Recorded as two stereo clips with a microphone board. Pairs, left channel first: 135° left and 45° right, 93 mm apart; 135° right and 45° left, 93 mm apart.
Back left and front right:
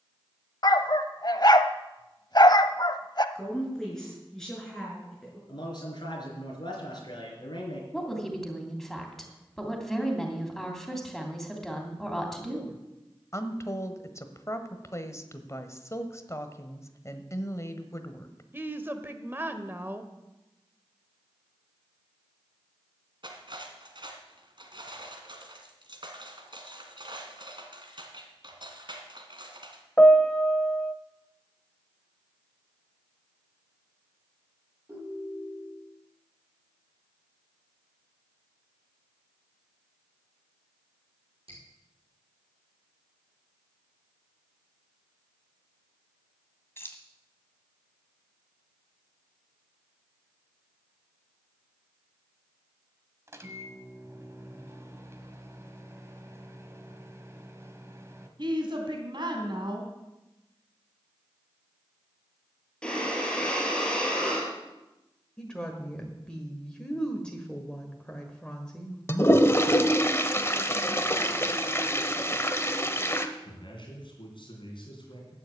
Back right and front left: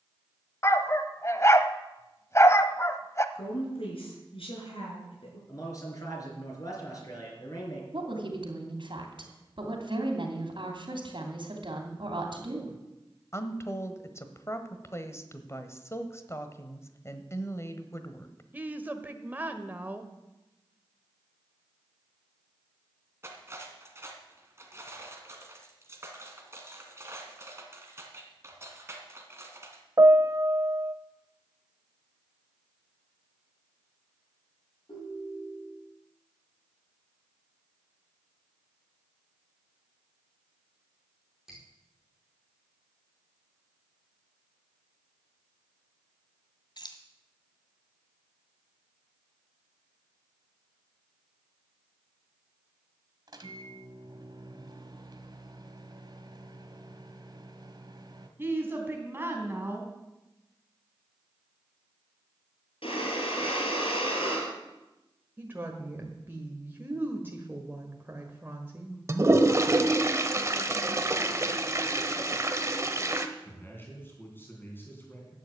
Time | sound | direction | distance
0.6 | a dog barking | 170° left | 0.7 m
3.4 | a woman speaking | 140° right | 5.5 m
5.5 | a man speaking | 175° left | 4.5 m
7.9 | a woman speaking | 50° left | 2.5 m
13.3 | a woman speaking | straight behind | 1.2 m
18.5 | a woman speaking | 5° right | 1.0 m
23.2 | cutlery clinking | 15° right | 1.9 m
30.0 | a piano | 65° left | 0.8 m
34.9 | a ringtone | 105° right | 6 m
41.5 | dripping | 40° right | 4.5 m
46.8 | keys jangling | 165° right | 1.7 m
53.3 | a microwave | 10° left | 1.4 m
58.4 | a woman speaking | 20° right | 2.5 m
62.8 | breathing | 145° right | 3 m
65.4 | a woman speaking | 65° left | 1.5 m
69.1 | a toilet flushing | 85° left | 1.0 m
73.5 | a man speaking | 160° left | 3.5 m